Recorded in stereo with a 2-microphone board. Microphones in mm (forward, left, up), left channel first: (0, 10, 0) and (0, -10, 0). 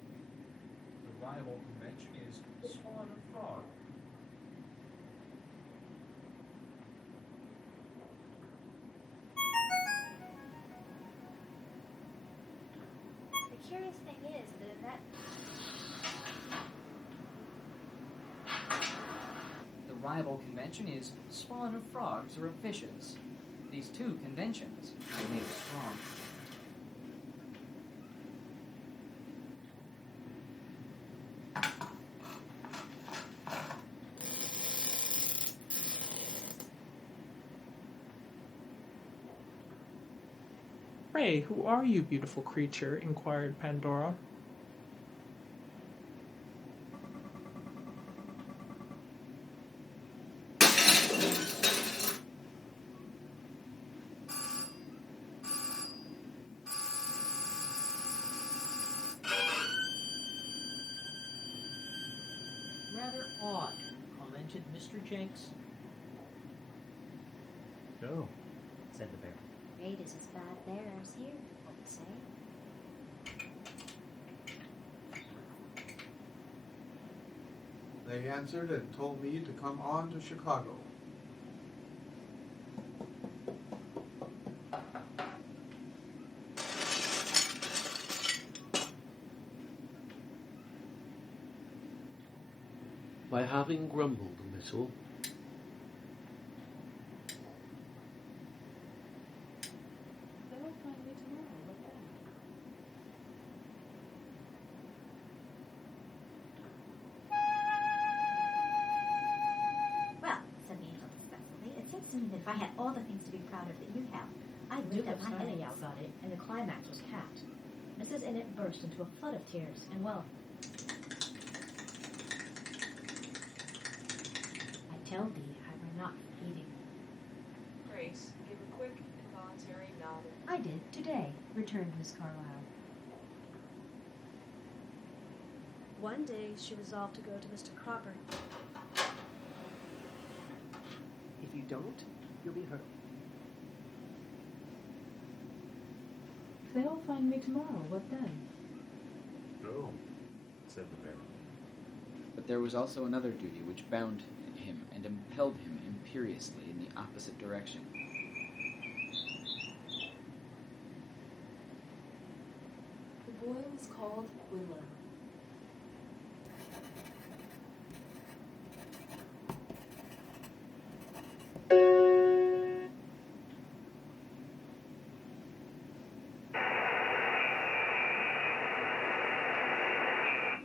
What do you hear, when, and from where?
1.0 s a man speaking: 30° left (ahead or behind), 3.5 m
2.6 s a cowbell: 30° left (ahead or behind), 2 m
9.4 s a ringtone: 70° left (ahead or behind), 0.6 m
13.5 s a woman speaking: 10° left (ahead or behind), 2.5 m
15.1 s a sliding door: 80° left, 1.4 m
19.9 s a man speaking: 30° right (ahead or behind), 1.2 m
25.0 s a splash: 15° right (ahead or behind), 1.9 m
31.6 s scissors: 35° left (ahead or behind), 1.0 m
34.2 s crushing: 70° left (ahead or behind), 0.9 m
41.1 s a woman speaking: 35° right (ahead or behind), 0.5 m
46.9 s a gunshot: centre (ahead or behind), 1.1 m
50.6 s breaking glass: 5° right (ahead or behind), 2.5 m
54.3 s a doorbell: 25° left (ahead or behind), 3 m
59.2 s a violin: 5° left (ahead or behind), 1.6 m
62.9 s a man speaking: 30° left (ahead or behind), 1.1 m
68.0 s a man speaking: 25° right (ahead or behind), 0.6 m
69.8 s a woman speaking: 45° left (ahead or behind), 1.0 m
73.2 s a pop: 25° left (ahead or behind), 3 m
78.0 s a man speaking: 5° left (ahead or behind), 1.9 m
82.8 s footsteps: 20° right (ahead or behind), 1.9 m; by 84.6 s 20° left (ahead or behind), 1.4 m
84.7 s knocking: 20° left (ahead or behind), 1.4 m
86.6 s dishes clattering: 25° left (ahead or behind), 0.5 m
93.3 s a man speaking: 55° right (ahead or behind), 0.7 m
95.2 s scissors: 5° right (ahead or behind), 3 m
100.4 s a woman speaking: 15° right (ahead or behind), 1.1 m
107.3 s a flute: 50° left (ahead or behind), 0.7 m
110.2 s a woman speaking: 55° left (ahead or behind), 2 m
114.8 s a woman speaking: 65° left (ahead or behind), 1.0 m
120.6 s a finger snap: 5° left (ahead or behind), 1.6 m
124.9 s a woman speaking: 75° left (ahead or behind), 1.1 m
127.8 s a woman speaking: 30° left (ahead or behind), 3 m
130.5 s a woman speaking: 45° right (ahead or behind), 1.1 m
136.0 s a woman speaking: 30° left (ahead or behind), 0.7 m
138.3 s a sliding door: 5° left (ahead or behind), 1.4 m
141.4 s a man speaking: 55° right (ahead or behind), 0.7 m
146.6 s a woman speaking: 35° left (ahead or behind), 1.8 m
149.6 s a man speaking: 10° right (ahead or behind), 1.4 m
152.4 s a man speaking: 40° right (ahead or behind), 0.6 m
157.9 s a bird: 10° left (ahead or behind), 0.8 m
163.3 s a woman speaking: 5° right (ahead or behind), 3 m
165.9 s writing: 15° right (ahead or behind), 0.5 m
171.7 s a piano: 30° left (ahead or behind), 0.6 m
176.5 s a buzzer: 40° left (ahead or behind), 2.5 m